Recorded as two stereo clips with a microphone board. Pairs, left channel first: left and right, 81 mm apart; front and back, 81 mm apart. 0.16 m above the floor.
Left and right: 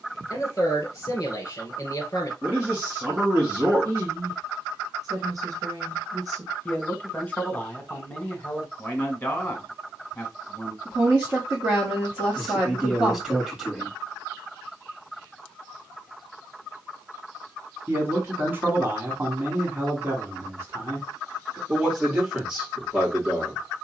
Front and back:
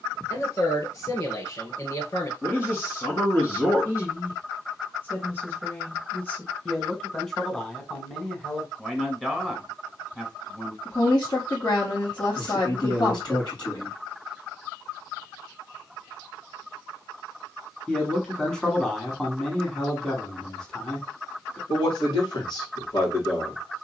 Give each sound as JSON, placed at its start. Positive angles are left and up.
{"t": 0.3, "sound": "a man speaking", "azimuth_deg": 40, "distance_m": 2.5}
{"t": 2.4, "sound": "a man speaking", "azimuth_deg": -40, "distance_m": 1.8}
{"t": 3.9, "sound": "a woman speaking", "azimuth_deg": -60, "distance_m": 3.0}
{"t": 6.7, "sound": "a man speaking", "azimuth_deg": 75, "distance_m": 1.0}
{"t": 8.8, "sound": "a man speaking", "azimuth_deg": 75, "distance_m": 1.2}
{"t": 10.8, "sound": "a woman speaking", "azimuth_deg": -10, "distance_m": 3.0}
{"t": 12.3, "sound": "a man speaking", "azimuth_deg": -5, "distance_m": 3.5}
{"t": 17.9, "sound": "a man speaking", "azimuth_deg": -75, "distance_m": 1.4}
{"t": 21.7, "sound": "a man speaking", "azimuth_deg": -10, "distance_m": 3.5}